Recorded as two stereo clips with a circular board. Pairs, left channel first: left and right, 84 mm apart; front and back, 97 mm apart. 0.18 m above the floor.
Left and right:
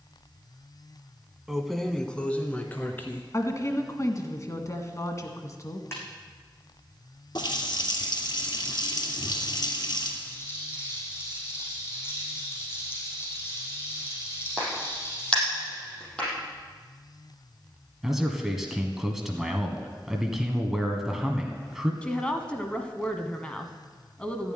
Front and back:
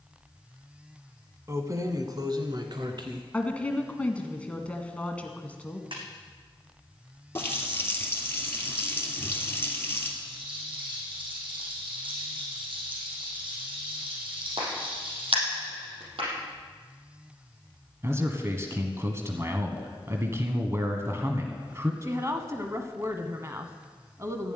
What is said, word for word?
Opening and closing my car key. I became acquainted with your deaf logic, Crystal. As her face came close to my own, I became aware of the humming. She had often a rough word in her mouth, a little more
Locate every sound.
1.5 s keys jangling: 170° right, 1.0 m; by 3.2 s 150° left, 1.8 m
3.3 s a woman speaking: 70° left, 1.8 m
5.9 s a snare drum: 150° left, 3 m
7.3 s a running tap: 65° left, 2.5 m
10.2 s a rattle: 150° left, 5.5 m
14.6 s a crack: 170° left, 6 m
18.0 s a man speaking: 170° right, 1.4 m
22.0 s a woman speaking: 155° left, 1.2 m